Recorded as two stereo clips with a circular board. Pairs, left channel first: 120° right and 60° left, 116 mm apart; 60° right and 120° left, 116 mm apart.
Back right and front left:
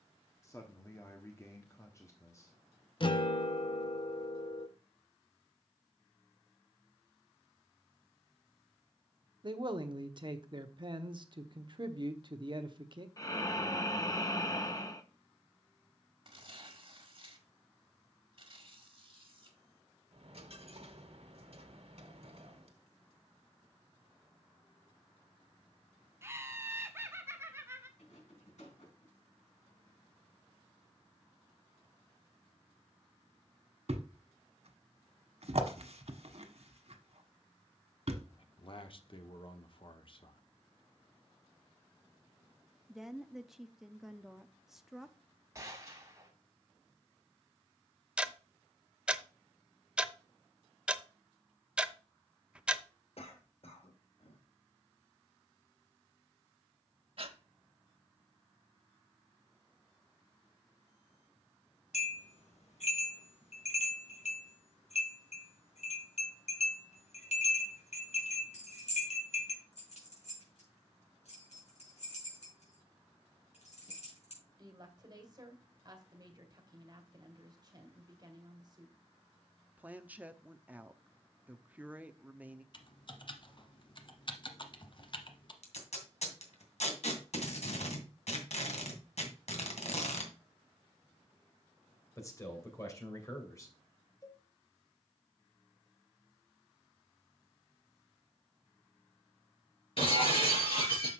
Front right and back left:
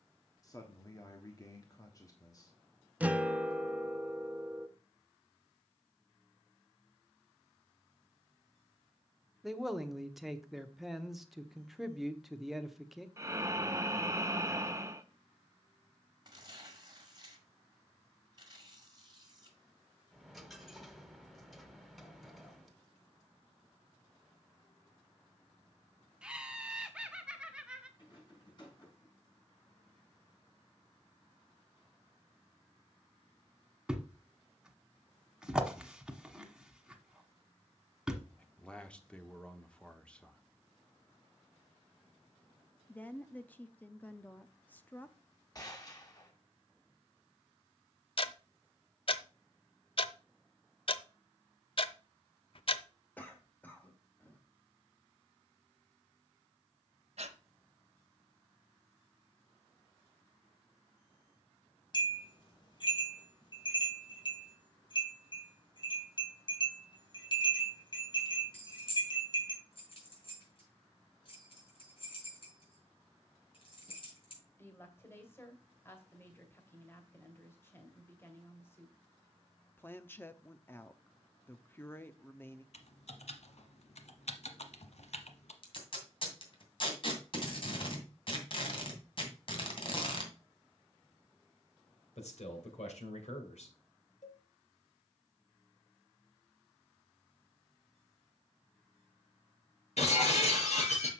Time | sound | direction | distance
0.4 | a man speaking | 80° right | 1.1 m
3.0 | a guitar | 165° right | 0.6 m
9.4 | a man speaking | 30° left | 0.9 m
13.2 | breathing | 175° right | 0.8 m
16.2 | tearing paper | 80° left | 1.9 m
20.1 | a dropped coin | 30° left | 1.4 m
26.2 | laughter | 50° left | 1.0 m
28.0 | a rattle | 110° right | 5 m
33.9 | a thud | 35° left | 1.3 m
38.4 | a man speaking | 140° right | 1.1 m
42.9 | a woman speaking | 20° right | 0.6 m
45.5 | a gunshot | 5° right | 2.0 m
48.2 | ticking | 20° right | 0.6 m
53.2 | a cough | 135° right | 2.0 m
57.2 | breathing | 95° left | 1.0 m
61.9 | a bell | 110° right | 2.5 m
68.5 | keys jangling | 100° right | 5 m
74.6 | a woman speaking | 10° left | 2 m
79.8 | a woman speaking | 5° right | 0.6 m
82.7 | typing on a keyboard | 80° right | 1.1 m
85.6 | tape being pulled | 105° right | 2.5 m
92.2 | a man speaking | 60° right | 2.5 m
94.2 | a cowbell | 60° right | 1.6 m
100.0 | breaking glass | 85° right | 4.5 m